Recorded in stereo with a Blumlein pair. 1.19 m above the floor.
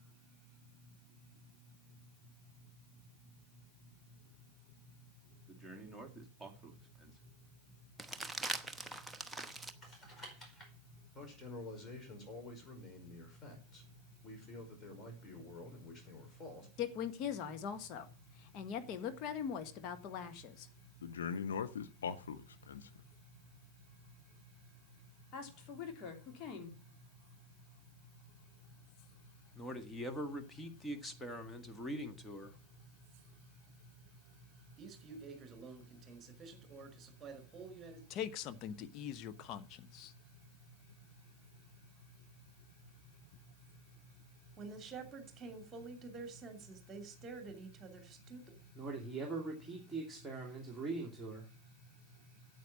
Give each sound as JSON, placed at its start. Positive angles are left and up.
{"t": 5.5, "sound": "a man speaking", "azimuth_deg": 5, "distance_m": 3.0}
{"t": 8.0, "sound": "crumpling", "azimuth_deg": -5, "distance_m": 1.0}
{"t": 9.8, "sound": "typing on a keyboard", "azimuth_deg": 15, "distance_m": 5.0}
{"t": 11.2, "sound": "a man speaking", "azimuth_deg": 20, "distance_m": 5.5}
{"t": 16.8, "sound": "a woman speaking", "azimuth_deg": 35, "distance_m": 1.6}
{"t": 21.0, "sound": "a man speaking", "azimuth_deg": 65, "distance_m": 0.9}
{"t": 25.3, "sound": "a woman speaking", "azimuth_deg": 35, "distance_m": 3.5}
{"t": 29.6, "sound": "a man speaking", "azimuth_deg": 10, "distance_m": 1.7}
{"t": 34.8, "sound": "a man speaking", "azimuth_deg": -25, "distance_m": 5.0}
{"t": 38.1, "sound": "a man speaking", "azimuth_deg": 35, "distance_m": 1.0}
{"t": 44.6, "sound": "a woman speaking", "azimuth_deg": -20, "distance_m": 3.0}
{"t": 48.8, "sound": "a man speaking", "azimuth_deg": -5, "distance_m": 2.5}